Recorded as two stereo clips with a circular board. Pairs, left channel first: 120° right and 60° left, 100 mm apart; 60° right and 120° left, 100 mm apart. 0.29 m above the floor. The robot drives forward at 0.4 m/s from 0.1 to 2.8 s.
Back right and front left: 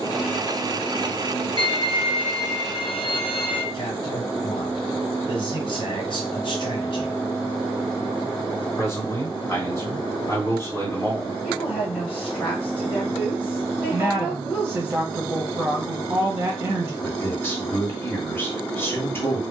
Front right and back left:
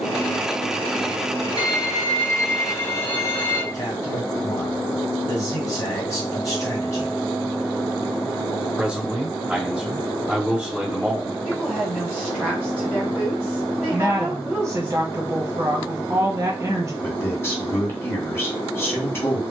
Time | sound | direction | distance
1.6 | a violin | 100° right | 1.4 m
3.7 | a man speaking | 110° right | 1.6 m
8.8 | a man speaking | 165° right | 1.6 m
11.4 | a woman speaking | straight behind | 1.2 m
13.9 | a woman speaking | 100° left | 1.1 m
17.0 | a man speaking | 85° right | 1.0 m